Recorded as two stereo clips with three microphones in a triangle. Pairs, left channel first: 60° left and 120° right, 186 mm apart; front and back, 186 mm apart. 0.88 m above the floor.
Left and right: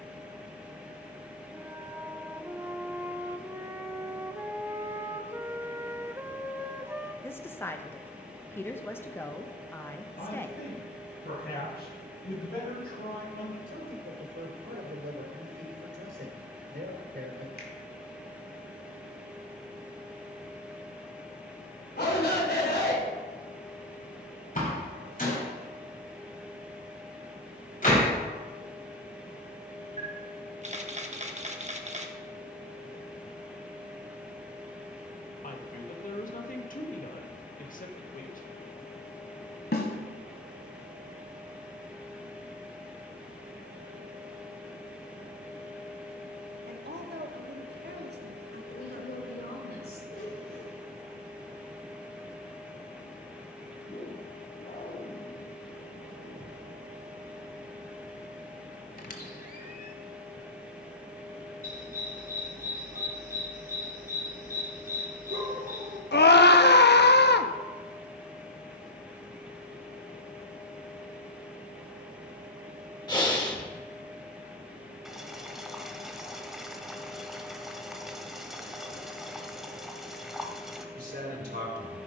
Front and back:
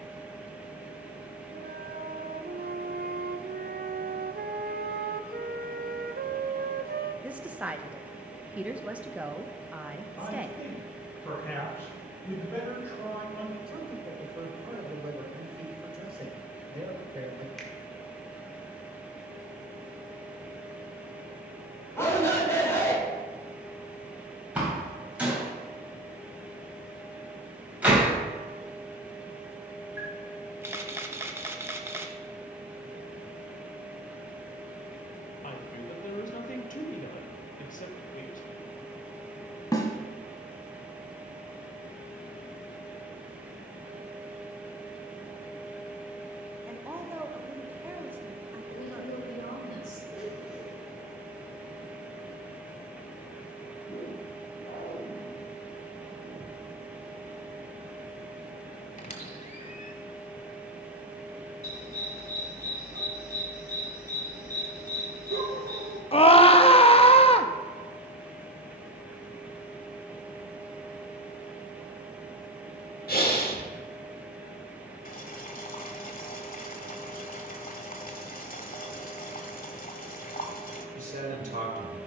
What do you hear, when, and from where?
1.5 s a flute: 165° left, 0.6 m
7.2 s a woman speaking: 110° left, 0.7 m
10.2 s a man speaking: 75° left, 5 m
13.7 s a man speaking: 120° right, 3 m
17.6 s a finger snap: 90° left, 1.7 m
21.9 s a shout: 75° left, 3.5 m
24.6 s a door slam: 100° left, 3.5 m
30.0 s a camera shutter: 110° right, 1.0 m
35.4 s a woman speaking: 30° left, 1.3 m
39.7 s a snare drum: 70° left, 1.4 m
46.7 s a woman speaking: 100° right, 1.1 m
48.7 s a woman speaking: 35° left, 3 m
50.1 s a blender: 95° left, 3 m
53.8 s a whoosh: 25° left, 1.9 m
59.0 s a squeak: 35° left, 1.2 m
61.6 s a dog barking: 155° right, 2.5 m
66.1 s a scream: 55° left, 0.8 m
73.1 s breathing: 5° right, 1.6 m
75.0 s boiling: 30° right, 1.4 m
81.0 s a man speaking: 140° right, 3 m